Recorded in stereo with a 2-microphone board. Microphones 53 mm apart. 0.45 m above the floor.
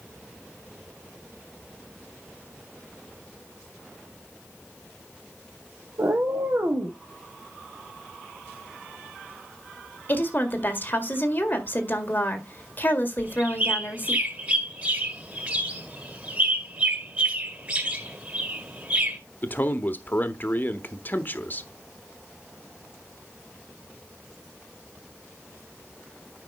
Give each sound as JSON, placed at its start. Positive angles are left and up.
{"t": 6.0, "sound": "a cat meowing", "side_deg": -70, "distance_m": 1.5}
{"t": 10.1, "sound": "a woman speaking", "side_deg": 40, "distance_m": 1.8}
{"t": 13.2, "sound": "a bird", "side_deg": -30, "distance_m": 2.0}
{"t": 19.4, "sound": "a man speaking", "side_deg": 40, "distance_m": 0.9}